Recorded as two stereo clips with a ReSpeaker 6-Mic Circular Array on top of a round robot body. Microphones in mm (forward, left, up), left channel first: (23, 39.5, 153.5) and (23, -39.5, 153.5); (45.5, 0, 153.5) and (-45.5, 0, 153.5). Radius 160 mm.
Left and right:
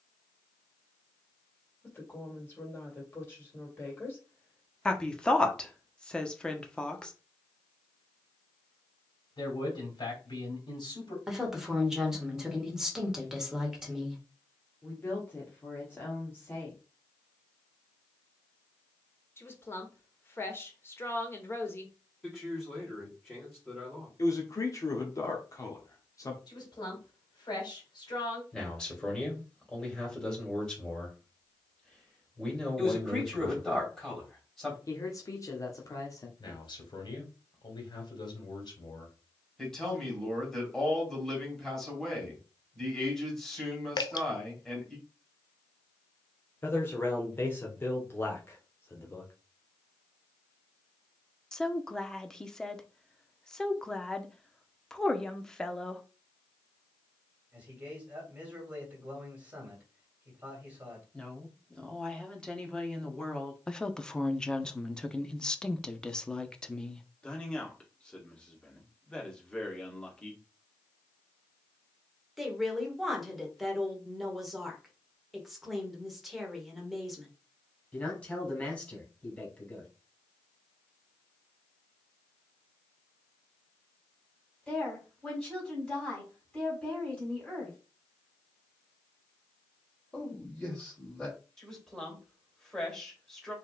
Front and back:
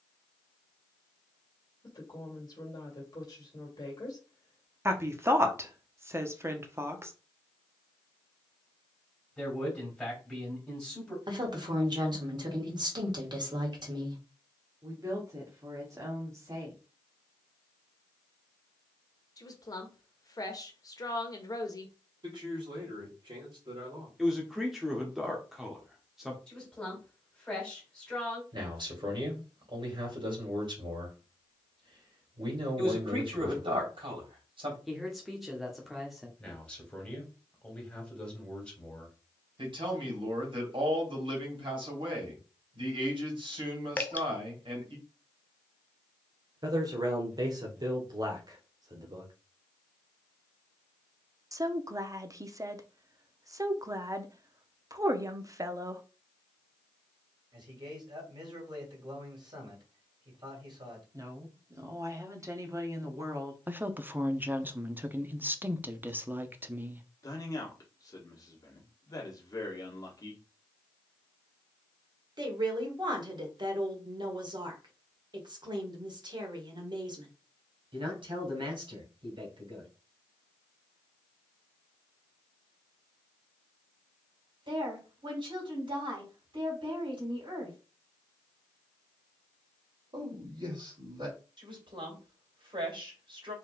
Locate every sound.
1.8 s a woman speaking: 35° left, 2.5 m
4.8 s a woman speaking: 155° left, 1.2 m
9.4 s a man speaking: 85° left, 2.5 m
11.3 s a woman speaking: 175° right, 2 m
14.8 s a woman speaking: 145° left, 1.5 m
19.4 s a woman speaking: 35° left, 1.6 m
22.2 s a man speaking: 170° left, 2.5 m
24.2 s a man speaking: 95° left, 1.4 m
26.5 s a woman speaking: 80° left, 3 m
28.5 s a man speaking: 170° left, 3 m
32.8 s a man speaking: 175° left, 2.5 m
34.9 s a man speaking: 90° left, 1.3 m
36.4 s a man speaking: 75° left, 2.5 m
39.6 s a man speaking: 175° left, 3 m
44.0 s dripping: 70° left, 0.7 m
46.6 s a man speaking: 150° left, 1.5 m
51.5 s a woman speaking: 165° left, 0.9 m
57.5 s a man speaking: 160° right, 2.5 m
61.1 s a woman speaking: 160° left, 1.7 m
63.7 s a woman speaking: 155° left, 0.8 m
67.2 s a man speaking: 15° left, 1.9 m
72.4 s a woman speaking: straight behind, 2.0 m
77.9 s a man speaking: 165° left, 3 m
84.7 s a woman speaking: 170° left, 3 m
90.1 s a man speaking: 170° left, 2.5 m
91.6 s a woman speaking: 175° left, 2.5 m